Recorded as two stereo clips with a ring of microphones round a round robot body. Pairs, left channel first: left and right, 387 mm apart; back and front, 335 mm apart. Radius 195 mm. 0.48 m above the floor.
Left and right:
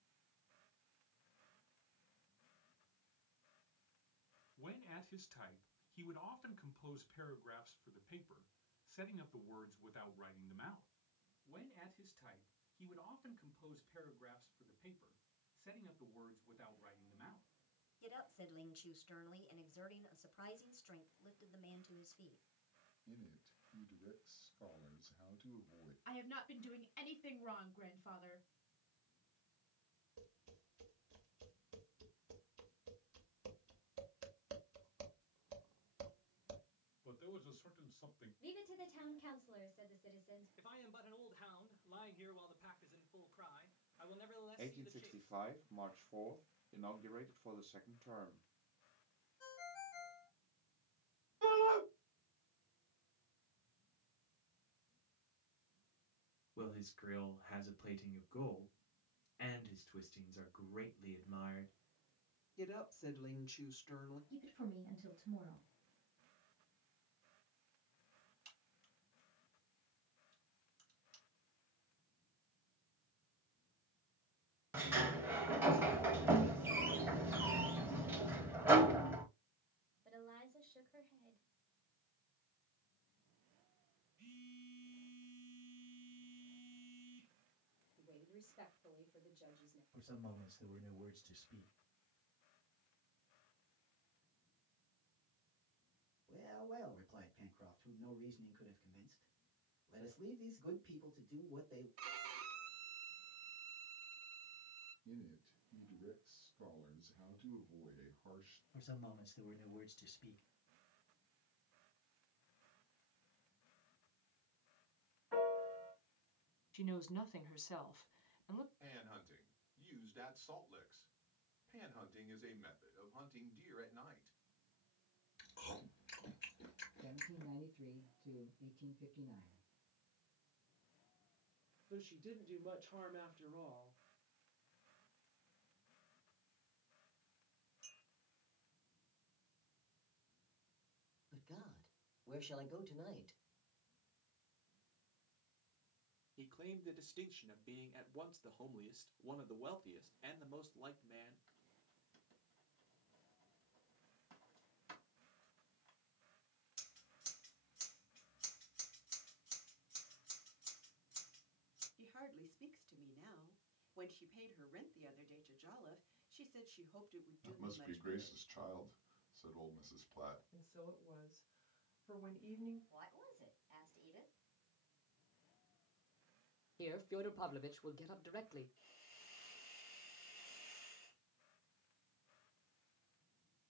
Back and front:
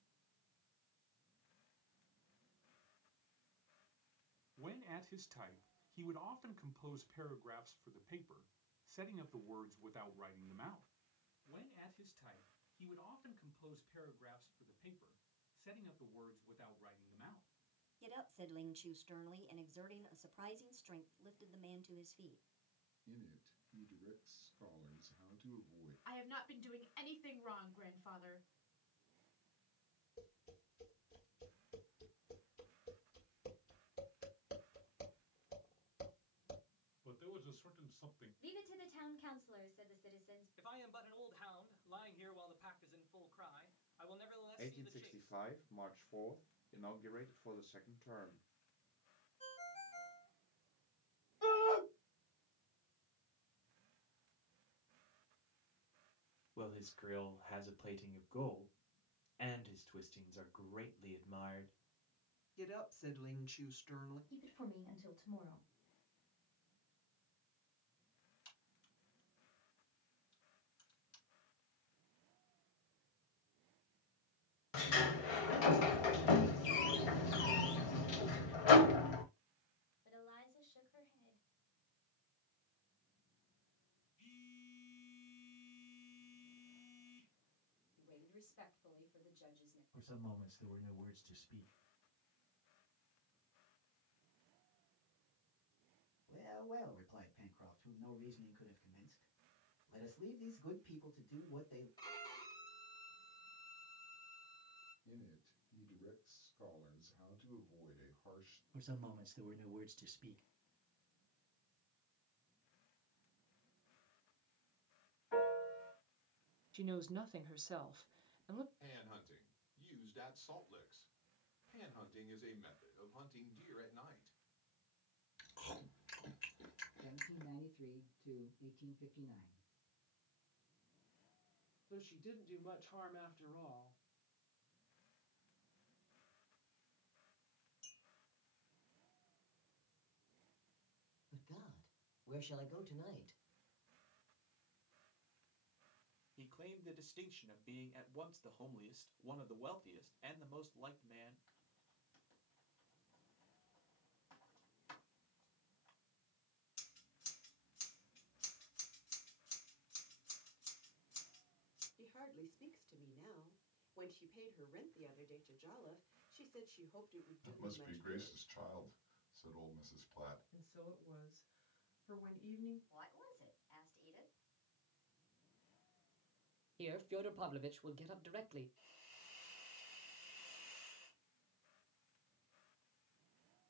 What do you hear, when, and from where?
4.6 s a man speaking: 75° left, 1.2 m
11.4 s a man speaking: 175° left, 3.5 m
18.0 s a woman speaking: 65° left, 0.9 m
23.1 s a man speaking: 10° left, 1.1 m
26.1 s a woman speaking: 160° left, 2.5 m
30.2 s tapping: 125° right, 1.5 m
37.0 s a man speaking: 145° left, 2.0 m
38.4 s a woman speaking: 160° left, 2 m
40.6 s a man speaking: 155° left, 1.4 m
44.6 s a man speaking: 155° right, 0.8 m
49.4 s a ringtone: 110° left, 1.1 m
51.4 s a shout: 160° right, 4 m
56.6 s a man speaking: 125° left, 1.3 m
62.6 s a woman speaking: 170° left, 1.7 m
64.3 s a woman speaking: 150° right, 2.5 m
68.5 s a crack: 160° right, 3 m
74.7 s a sliding door: 175° right, 0.8 m
80.0 s a woman speaking: straight behind, 2.5 m
84.2 s a phone buzzing: 160° right, 2.5 m
88.0 s a woman speaking: 170° left, 2 m
89.9 s a man speaking: 170° right, 4 m
96.3 s a man speaking: 170° right, 3 m
102.0 s a violin: 110° right, 0.5 m
105.0 s a man speaking: 155° right, 3 m
108.7 s a man speaking: 45° left, 0.9 m
115.3 s a piano: straight behind, 3.5 m
116.7 s a woman speaking: 75° left, 1.2 m
118.8 s a man speaking: 175° right, 2.5 m
125.4 s chewing: 145° left, 1.9 m
127.0 s a man speaking: 145° right, 3.5 m
131.9 s a woman speaking: 140° right, 1.1 m
137.8 s a clink: 155° right, 4 m
141.3 s a man speaking: straight behind, 2 m
146.4 s a man speaking: 35° right, 0.8 m
151.5 s writing: 155° right, 3 m
156.8 s scissors: 175° right, 4.5 m
162.0 s a woman speaking: 110° right, 1.5 m
167.4 s a man speaking: 160° right, 3.5 m
170.5 s a woman speaking: 175° left, 3.5 m
172.9 s a woman speaking: 160° right, 3 m
176.8 s a man speaking: 25° left, 0.7 m
178.8 s a hiss: 160° left, 2 m